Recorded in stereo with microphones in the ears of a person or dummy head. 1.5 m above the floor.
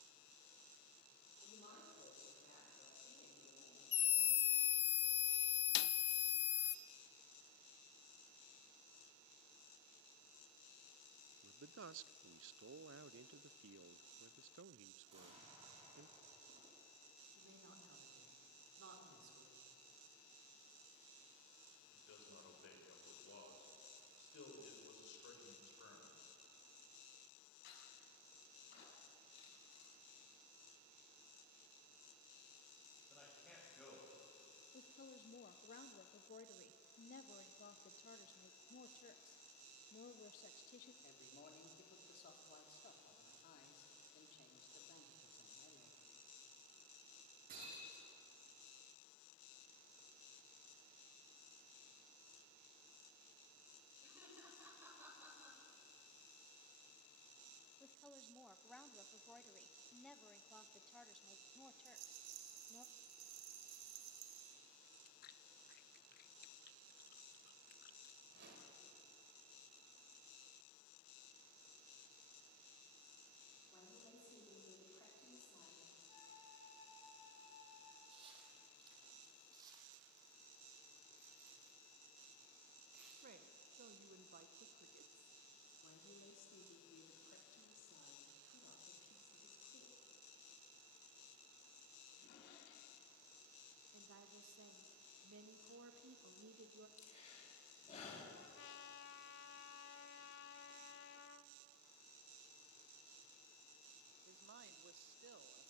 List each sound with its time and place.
1.4 s a man speaking: 50° left (ahead or behind), 5.5 m
3.9 s a scream: 35° left (ahead or behind), 0.9 m
5.8 s a snare drum: 55° left (ahead or behind), 0.6 m
11.4 s a man speaking: 75° right (ahead or behind), 0.7 m
15.1 s an explosion: 35° right (ahead or behind), 4.5 m
17.4 s a woman speaking: 85° right, 3.5 m
21.9 s a man speaking: 85° left, 6 m
27.6 s a crack: 65° left (ahead or behind), 9 m
33.1 s a man speaking: 5° left (ahead or behind), 7 m
34.7 s a woman speaking: 50° left (ahead or behind), 1.0 m
41.0 s a man speaking: 55° left (ahead or behind), 3.5 m
47.5 s breaking glass: 55° right (ahead or behind), 8 m
54.0 s laughter: 10° right (ahead or behind), 8.5 m
57.8 s a woman speaking: 5° left (ahead or behind), 1.2 m
61.9 s a rattle: 65° right (ahead or behind), 3 m
64.8 s chewing: 55° left (ahead or behind), 0.7 m
68.3 s a whoosh: 65° right (ahead or behind), 4.5 m
73.7 s a woman speaking: 25° left (ahead or behind), 5 m
76.1 s a flute: 35° left (ahead or behind), 7.5 m
78.1 s footsteps: 35° right (ahead or behind), 3.5 m; by 83.1 s 10° right (ahead or behind), 6.5 m
83.2 s a woman speaking: 50° right (ahead or behind), 1.1 m
85.8 s a woman speaking: 75° left (ahead or behind), 3 m
92.1 s a drawer: 65° left (ahead or behind), 7.5 m
93.9 s a woman speaking: 80° right, 1.9 m
97.0 s breathing: 40° left (ahead or behind), 4 m
98.3 s a trumpet: 70° left (ahead or behind), 1.4 m
104.2 s a woman speaking: 65° right (ahead or behind), 0.8 m